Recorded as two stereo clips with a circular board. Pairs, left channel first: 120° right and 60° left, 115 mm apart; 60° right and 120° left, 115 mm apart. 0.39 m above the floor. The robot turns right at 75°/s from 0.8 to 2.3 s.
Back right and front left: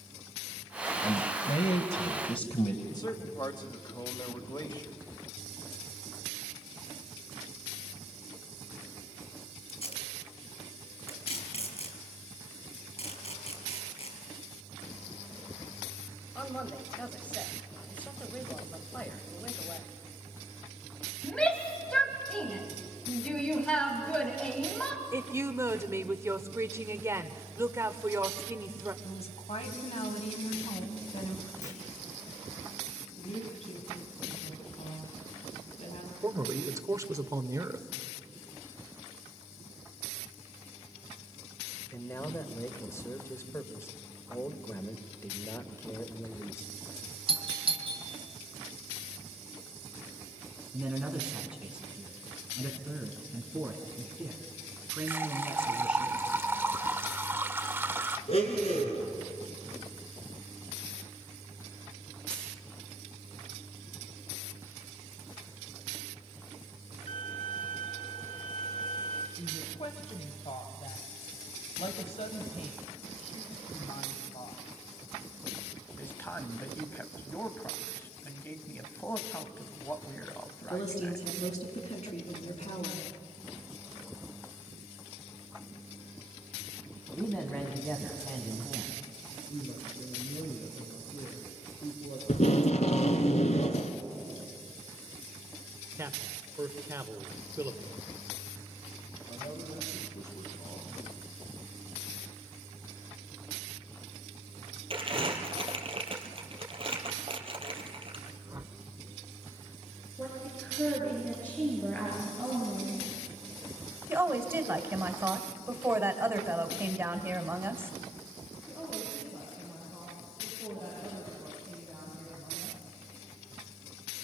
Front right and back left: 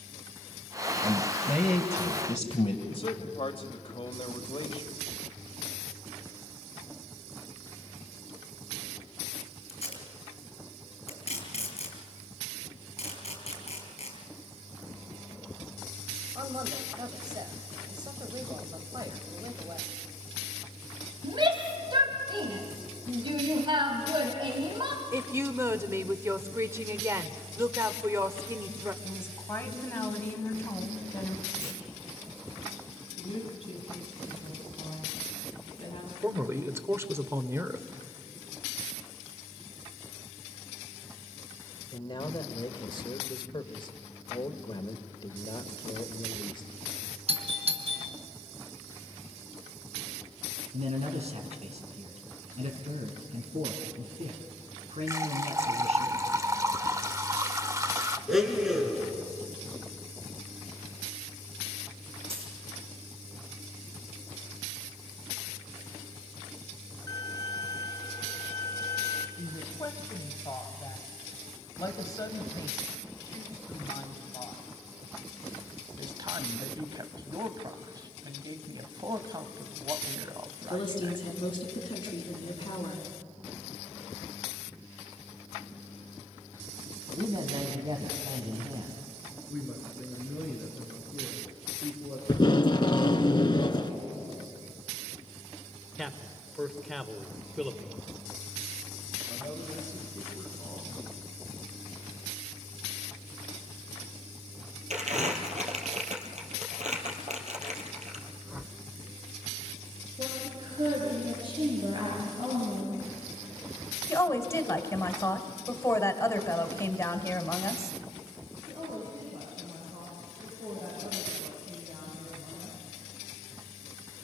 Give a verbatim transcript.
And thank you. This committee. In certain parts of the cone there were glaciers. On Monday, as I said, I set the wigwams on fire and went away. Mister Peanut, do you have good aim? If you murder me with your screeching again, look out for your skinny throat. There's quiet finality in your tone. Formerly, its course was upon the earth. And now that lake has served its purpose, old Grammont did not care in the least. And then another savage face appeared, and a third, and fourth, and fifth, framing the nets of the ship. The question thought that, like a sudden pain, shoots my thought. This time that you kept your promise and gave me a full account of what we are all right. Philistines have most of the country in their power. We men ran together, hand in hand. We must bring a million of them up here. People are Captain, First Cavalry, Philippines. He always did like him, I thought, before that other fellow came down here among us. He always did like him, I thought, before that other fellow came down here among us.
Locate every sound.
1.0 s a man speaking: 165° left, 1.7 m; by 2.8 s 100° right, 1.7 m
2.9 s a man speaking: 80° right, 1.9 m
9.7 s tape being pulled: 95° right, 5 m
16.4 s a man speaking: 165° left, 2.5 m
21.2 s a shout: 160° left, 1.9 m
25.1 s a woman speaking: 90° left, 1.2 m
29.0 s a woman speaking: 130° right, 3 m
31.6 s a clunk: 125° right, 5 m
33.2 s a woman speaking: 100° right, 9.5 m
36.2 s a man speaking: 80° left, 1.3 m
41.9 s a man speaking: 65° right, 1.5 m
47.3 s a doorbell: 100° left, 3.5 m
50.7 s a man speaking: 140° left, 3.5 m
55.1 s a running tap: 105° left, 0.8 m
58.3 s a blender: 155° right, 4 m
62.3 s a dropped coin: 160° left, 6 m
67.1 s a violin: 120° right, 2.5 m
69.4 s a woman speaking: 115° right, 1.8 m
76.0 s a man speaking: 170° left, 1.8 m
80.6 s a woman speaking: 105° right, 4 m
87.1 s a man speaking: 165° left, 3 m
89.5 s a woman speaking: 155° right, 4.5 m
92.3 s tape being pulled: 110° right, 1.2 m
96.0 s a man speaking: 30° left, 1.3 m
99.3 s a man speaking: 130° right, 6.5 m
104.9 s crumpling: 100° left, 3 m
108.4 s a whoosh: 55° left, 1.3 m
110.2 s a woman speaking: 165° left, 8 m
114.1 s a woman speaking: 5° right, 1.9 m
118.7 s a woman speaking: 175° left, 9 m